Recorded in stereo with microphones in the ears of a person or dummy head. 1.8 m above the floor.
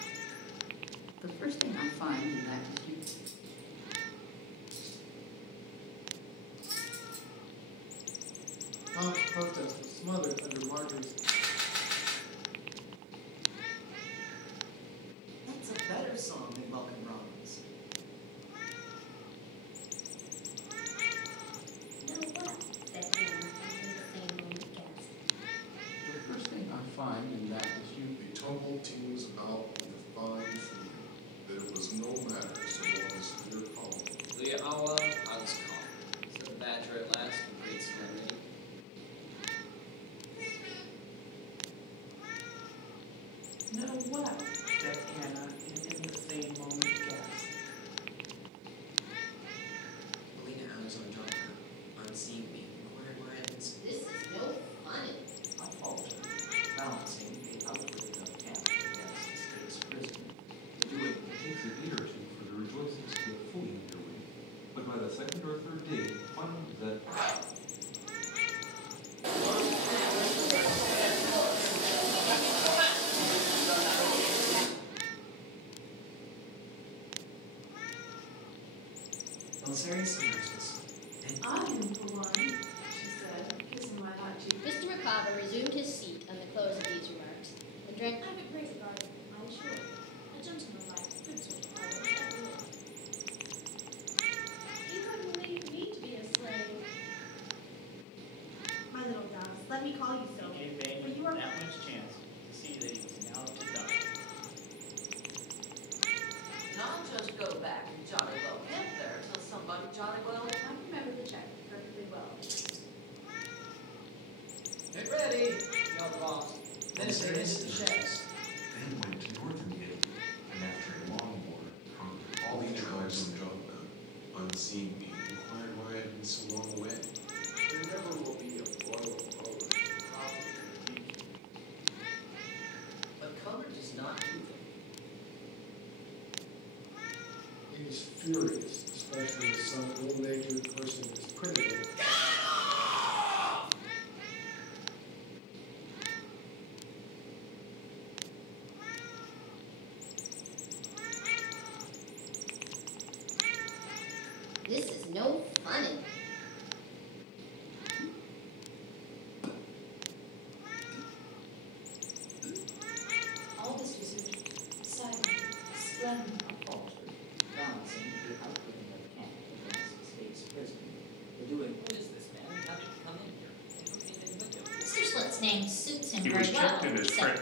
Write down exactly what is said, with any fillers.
The first thing I find in that is Tom's protest was smothered under Marjorie's. That's a better song than Welcome Robins. No, what? That you the same weekend. The first thing I find in that is you. The tumble teams out with a fine feeling that it was no matter so long as clear followed. The hour has come, said the badger at last with great serenity. No, what? Said Anna, and in the same moment gasped. Melina Amazon dropped her, unseeing me, inquired where I was. This is no funny. I faltered, balancing the outfit of camp against the state's prison. It takes a day or two for the rejoicings to get fully underway, but by the second or third day, find that. Belisarius emerges. I am for one, she said, kissing my hot cheek. Mister Mercado resumed his seat on the close of these remarks and drank. I have a great regard, I'm sure. A gentleman like good sort of fellow, that will. He couldn't leave me to be a slave. My little doves, let me call you so. He gave Bain you are that much chance to see that he was now to die. Not just go back and jolly well get there till somebody jolly well. I remember the check perfectly well. Get ready, yelled Boss. Minister into the sheds. Then went to northern Italy, and after a long war, conquered all the tribes and dropped them. Unseeing me, inquired why I had been so long away. There never will be a royal poet to teach. But color does not do them. He was furious, especially with some ill-natured person was primitive. This is no funny. All this was silent, splendid. Balancing the outputting of camp against the state's prison. The doing. Who is this man? How did he come in here? Mister Slit's name suits him very well. He was checked in his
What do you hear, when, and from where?
1.2 s a man speaking: 45° left (ahead or behind), 0.7 m; by 2.9 s 60° left (ahead or behind), 1.3 m
3.0 s keys jangling: 55° right (ahead or behind), 1.2 m
8.9 s a man speaking: 80° left, 0.7 m
11.2 s a camera shutter: centre (ahead or behind), 1.1 m
15.5 s a man speaking: 70° right (ahead or behind), 0.9 m
22.0 s a woman speaking: 65° left (ahead or behind), 1.4 m
26.0 s a man speaking: 55° left (ahead or behind), 0.8 m
28.2 s a man speaking: 80° right, 2.5 m
34.3 s a man speaking: 80° left, 1.0 m
40.3 s a child speaking: 60° left (ahead or behind), 1.3 m
43.7 s a woman speaking: centre (ahead or behind), 1.8 m
50.4 s a man speaking: 65° left (ahead or behind), 1.4 m
53.8 s a woman speaking: 60° right (ahead or behind), 1.5 m
55.6 s a man speaking: 65° right (ahead or behind), 2 m
61.3 s a man speaking: 20° left (ahead or behind), 2 m
67.1 s a zipper: 40° right (ahead or behind), 0.7 m
69.2 s frying: 35° right (ahead or behind), 0.7 m
79.6 s a man speaking: 65° right (ahead or behind), 2.5 m
81.4 s a woman speaking: 80° right, 2.5 m
84.6 s a woman speaking: 35° left (ahead or behind), 0.6 m
88.2 s a woman speaking: 50° right (ahead or behind), 1.5 m
94.8 s a woman speaking: 5° right (ahead or behind), 1.0 m
98.9 s a woman speaking: 55° left (ahead or behind), 1.0 m
100.4 s a man speaking: 15° left (ahead or behind), 0.9 m
106.7 s a woman speaking: 70° right (ahead or behind), 1.6 m
110.6 s a woman speaking: 60° right (ahead or behind), 2 m
112.4 s crumpling: 55° right (ahead or behind), 2.5 m
114.9 s a man speaking: 25° right (ahead or behind), 1.1 m
117.0 s a man speaking: 15° left (ahead or behind), 1.9 m
122.5 s a man speaking: 20° left (ahead or behind), 1.8 m
127.7 s a man speaking: 55° right (ahead or behind), 1.4 m
133.2 s a man speaking: 40° left (ahead or behind), 1.4 m
137.7 s a man speaking: 30° left (ahead or behind), 1.0 m
142.0 s a shout: 5° right (ahead or behind), 1.3 m
154.7 s a woman speaking: 75° right (ahead or behind), 0.6 m
158.0 s a pop: 55° left (ahead or behind), 1.0 m
163.6 s a woman speaking: 30° right (ahead or behind), 1.5 m
166.4 s a man speaking: 85° right, 1.6 m
171.8 s a man speaking: 30° right (ahead or behind), 0.8 m
174.8 s a woman speaking: 40° left (ahead or behind), 1.4 m
176.2 s a man speaking: 75° left (ahead or behind), 0.8 m